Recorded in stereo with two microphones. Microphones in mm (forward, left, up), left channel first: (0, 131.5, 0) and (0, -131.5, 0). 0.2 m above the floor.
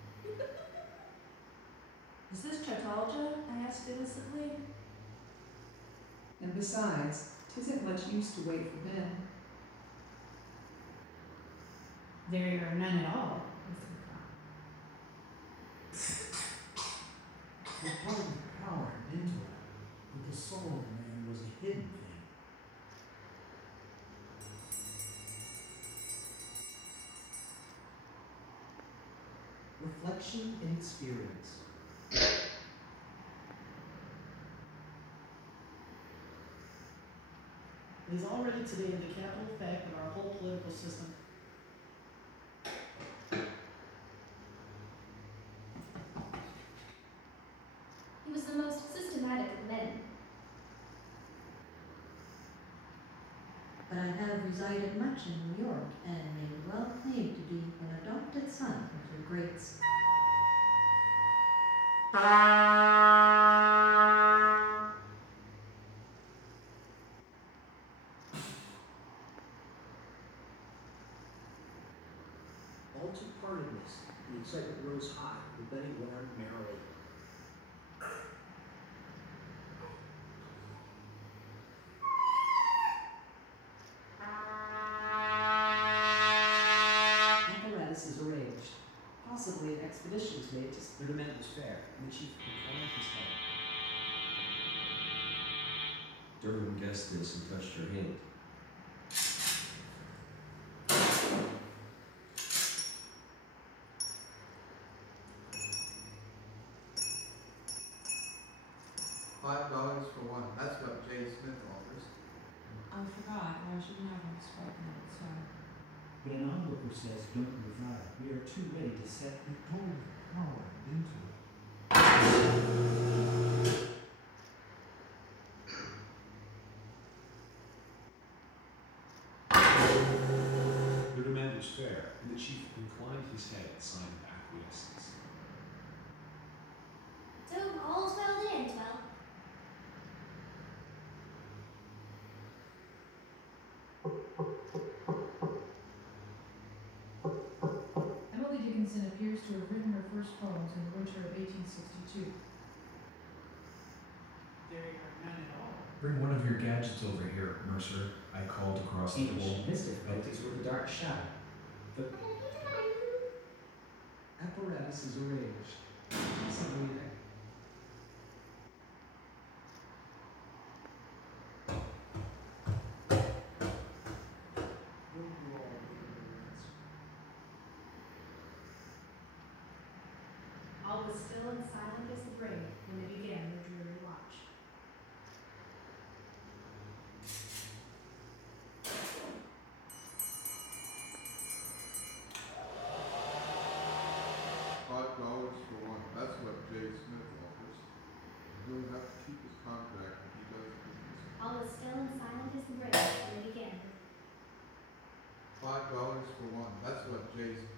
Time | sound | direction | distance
0.2 | a giggle | 40° right (ahead or behind) | 0.6 m
2.3 | a woman speaking | 10° left (ahead or behind) | 1.3 m
6.4 | a woman speaking | 35° left (ahead or behind) | 1.7 m
12.3 | a woman speaking | 10° right (ahead or behind) | 1.0 m
15.9 | a cough | centre (ahead or behind) | 1.8 m
17.8 | a man speaking | centre (ahead or behind) | 1.6 m
24.4 | a bell | 50° right (ahead or behind) | 0.6 m
29.8 | a man speaking | 35° left (ahead or behind) | 1.6 m
32.1 | a whoosh | 50° left (ahead or behind) | 0.9 m
38.1 | a man speaking | 15° right (ahead or behind) | 1.1 m
42.6 | footsteps | 70° left (ahead or behind) | 2.0 m
45.8 | running footsteps | 45° left (ahead or behind) | 1.0 m
48.2 | a woman speaking | 15° left (ahead or behind) | 1.4 m
53.9 | a woman speaking | 10° left (ahead or behind) | 1.5 m
59.8 | a flute | 60° right (ahead or behind) | 0.5 m
62.1 | a trumpet | 10° left (ahead or behind) | 0.5 m
68.3 | a snare drum | 50° left (ahead or behind) | 1.1 m
72.9 | a man speaking | 40° left (ahead or behind) | 1.9 m
78.0 | a baby crying | 55° left (ahead or behind) | 1.8 m
84.2 | a trumpet | 15° left (ahead or behind) | 1.4 m
87.5 | a man speaking | 15° left (ahead or behind) | 1.1 m
91.0 | a man speaking | 35° left (ahead or behind) | 1.1 m
92.4 | a buzzer | 45° left (ahead or behind) | 0.9 m
96.4 | a man speaking | 35° left (ahead or behind) | 1.2 m
99.1 | a gunshot | 75° left (ahead or behind) | 1.2 m
102.8 | a dropped coin | centre (ahead or behind) | 0.5 m
109.4 | a man speaking | 20° right (ahead or behind) | 1.3 m
112.9 | a woman speaking | 15° left (ahead or behind) | 1.0 m
116.2 | a man speaking | 25° right (ahead or behind) | 1.6 m
119.5 | a man speaking | 30° left (ahead or behind) | 1.3 m
121.9 | a drill | 30° left (ahead or behind) | 1.1 m
125.7 | a cough | 45° left (ahead or behind) | 1.9 m
129.5 | a drill | 30° right (ahead or behind) | 1.0 m
131.1 | a man speaking | 25° left (ahead or behind) | 1.3 m
137.5 | a woman speaking | 15° left (ahead or behind) | 1.4 m
144.0 | knocking | 5° right (ahead or behind) | 0.8 m
148.3 | a woman speaking | 15° left (ahead or behind) | 1.2 m
154.6 | a woman speaking | centre (ahead or behind) | 1.5 m
156.0 | a man speaking | 50° left (ahead or behind) | 1.5 m
159.1 | a man speaking | 30° left (ahead or behind) | 1.9 m
162.1 | singing | 60° right (ahead or behind) | 0.7 m
164.4 | a man speaking | 15° right (ahead or behind) | 1.1 m
166.1 | an explosion | 45° right (ahead or behind) | 0.7 m
171.7 | running footsteps | 50° left (ahead or behind) | 0.7 m
175.1 | a man speaking | 15° left (ahead or behind) | 1.8 m
180.8 | a woman speaking | 30° right (ahead or behind) | 1.5 m
187.2 | a gunshot | 25° left (ahead or behind) | 1.8 m
189.9 | a bell | centre (ahead or behind) | 0.7 m
192.3 | a hair dryer | 25° left (ahead or behind) | 0.5 m
194.9 | a man speaking | 15° right (ahead or behind) | 1.6 m
201.4 | a woman speaking | 25° left (ahead or behind) | 1.3 m
202.9 | a snare drum | 85° left | 0.5 m
205.6 | a man speaking | 30° left (ahead or behind) | 1.6 m